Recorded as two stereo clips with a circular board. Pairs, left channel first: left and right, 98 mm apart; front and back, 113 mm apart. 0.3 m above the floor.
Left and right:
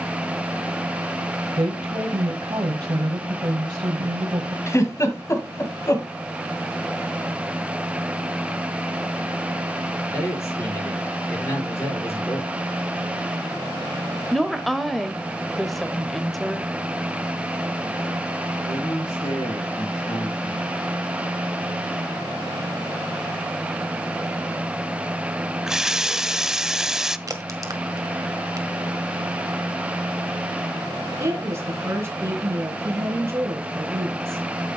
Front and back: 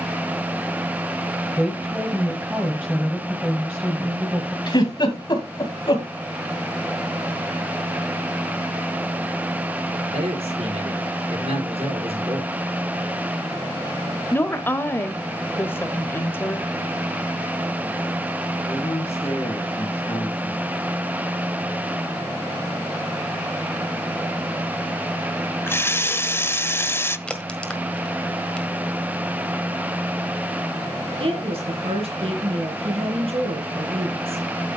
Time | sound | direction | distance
1.6 | a woman speaking | 110° right | 1.7 m
4.7 | a giggle | 40° left | 2 m
10.1 | a man speaking | 150° left | 6.5 m
14.3 | a woman speaking | 5° left | 0.9 m
18.7 | a man speaking | 60° left | 3 m
25.7 | a running tap | 15° right | 0.5 m
27.3 | a crack | 75° right | 1.5 m
31.2 | a woman speaking | 155° right | 3.5 m